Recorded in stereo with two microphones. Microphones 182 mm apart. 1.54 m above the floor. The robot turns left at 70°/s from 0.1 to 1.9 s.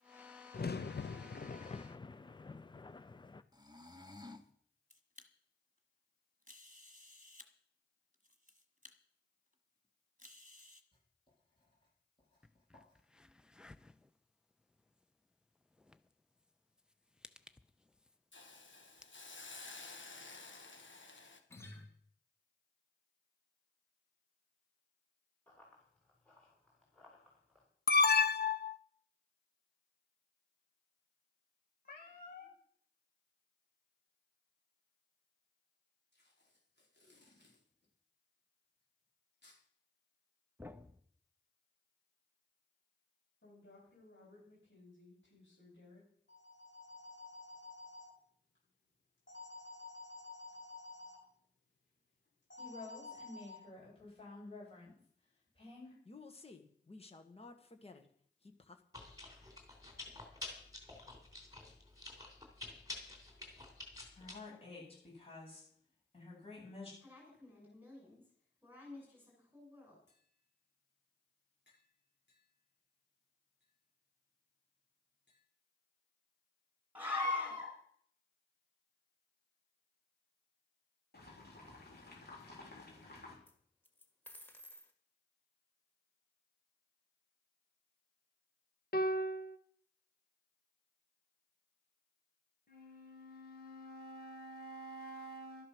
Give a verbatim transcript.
From Doctor Robert Mackenzie to Sir Derek. He rose and made her a profound reverence, paying her... You will see. We shall not forget it. He puffed... Her heart ached because, in her great mission... Had I the command of millions, were I mistress of the whole world...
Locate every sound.
0.5 s a crack: 50° left (ahead or behind), 0.6 m; by 3.4 s 25° left (ahead or behind), 0.6 m
3.5 s snoring: 20° right (ahead or behind), 0.9 m
4.9 s a camera shutter: 40° right (ahead or behind), 1.3 m
10.9 s writing: 25° left (ahead or behind), 8.5 m
12.4 s a crack: 5° right (ahead or behind), 0.6 m
18.3 s a hiss: 85° left, 1.6 m
21.5 s a guitar: 15° left (ahead or behind), 2.5 m
25.5 s running footsteps: 10° left (ahead or behind), 7.5 m; by 27.7 s centre (ahead or behind), 7.5 m
27.9 s an alarm: 55° left (ahead or behind), 0.5 m
31.9 s a cat meowing: 50° left (ahead or behind), 3 m
36.1 s tape being pulled: 65° left (ahead or behind), 4.5 m
40.6 s a thud: 10° right (ahead or behind), 0.8 m
43.4 s a woman speaking: 90° left, 9 m
46.3 s a phone ringing: 85° left, 9 m
52.6 s a woman speaking: 30° left (ahead or behind), 9.5 m
56.0 s a woman speaking: 30° left (ahead or behind), 1.6 m
58.9 s chewing: 20° right (ahead or behind), 3.5 m
64.2 s a woman speaking: 30° left (ahead or behind), 9 m
67.0 s a woman speaking: 10° right (ahead or behind), 6.5 m
70.1 s tapping: 65° left (ahead or behind), 8.5 m
77.0 s a scream: 10° right (ahead or behind), 7 m
81.1 s boiling: 55° left (ahead or behind), 4 m
83.5 s a dropped coin: 10° left (ahead or behind), 1.8 m
88.9 s a piano: 55° left (ahead or behind), 1.0 m
92.7 s a flute: 55° left (ahead or behind), 2.5 m